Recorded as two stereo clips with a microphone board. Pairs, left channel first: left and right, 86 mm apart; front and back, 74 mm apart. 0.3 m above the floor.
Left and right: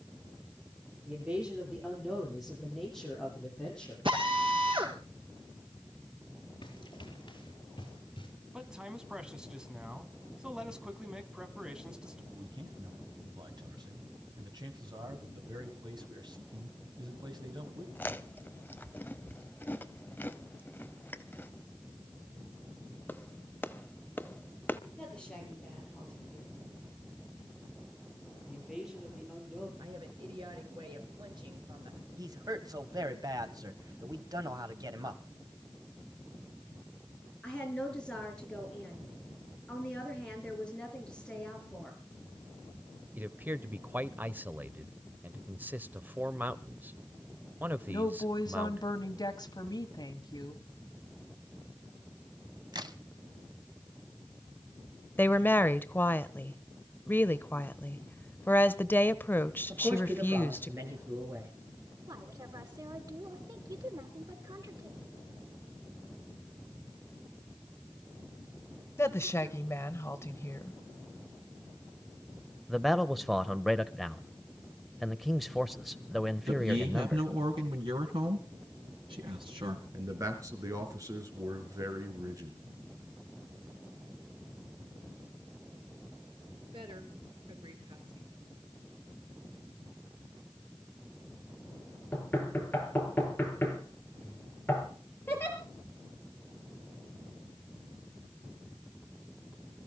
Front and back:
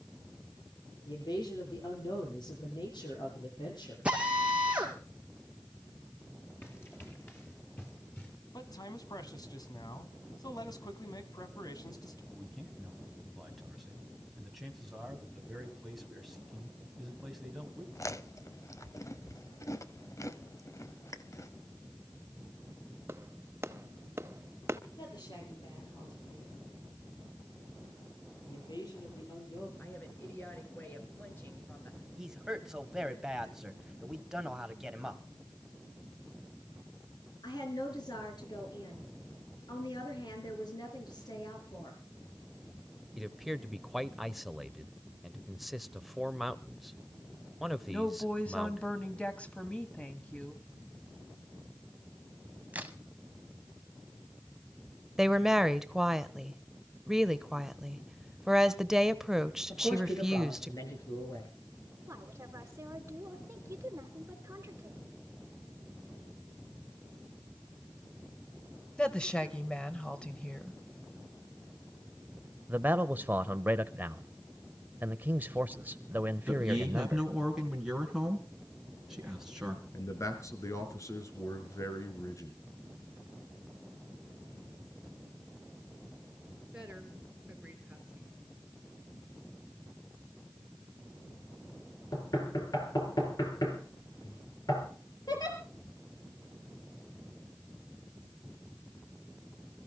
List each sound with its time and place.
1.1 s a man speaking: 15° right, 9.5 m; by 4.0 s 10° left, 10 m
4.0 s a drill: 105° right, 4 m
6.6 s running footsteps: 60° left, 4 m; by 8.3 s 65° left, 4.5 m
8.5 s a man speaking: 10° right, 1.9 m
12.3 s a man speaking: 90° right, 2.5 m
17.9 s chewing: 25° left, 0.9 m
23.1 s a clap: 150° left, 1.1 m
25.0 s a woman speaking: 10° left, 9 m
28.5 s a man speaking: 5° right, 8.5 m
29.8 s a woman speaking: 60° right, 5 m
32.2 s a man speaking: 100° right, 1.9 m
37.4 s a woman speaking: 10° left, 5.5 m
43.2 s a man speaking: 95° right, 0.9 m
47.9 s a woman speaking: 70° left, 2 m
52.7 s a crack: 110° right, 1.1 m
55.2 s a woman speaking: 110° left, 0.9 m
59.7 s a man speaking: 30° right, 5 m
62.1 s a woman speaking: 125° right, 4 m
69.0 s a woman speaking: 65° left, 1.6 m
72.7 s a man speaking: 175° right, 0.9 m
76.5 s a man speaking: 95° right, 3.5 m
79.9 s a man speaking: 40° right, 4.5 m
86.7 s a woman speaking: 105° right, 5 m
92.1 s knocking: 25° left, 4.5 m
95.3 s a giggle: 25° left, 4.5 m